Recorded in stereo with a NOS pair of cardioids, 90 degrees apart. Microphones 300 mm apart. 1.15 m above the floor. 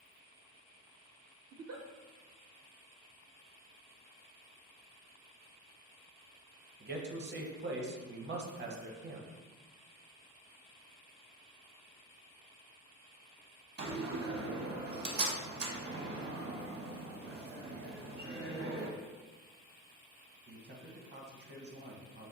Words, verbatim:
To get to a safe place, we must pass their camp.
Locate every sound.
1.5 s a giggle: 55° right, 0.6 m
6.8 s a man speaking: 35° right, 0.8 m
13.8 s a door slam: 35° right, 0.9 m
20.5 s a man speaking: 35° right, 0.9 m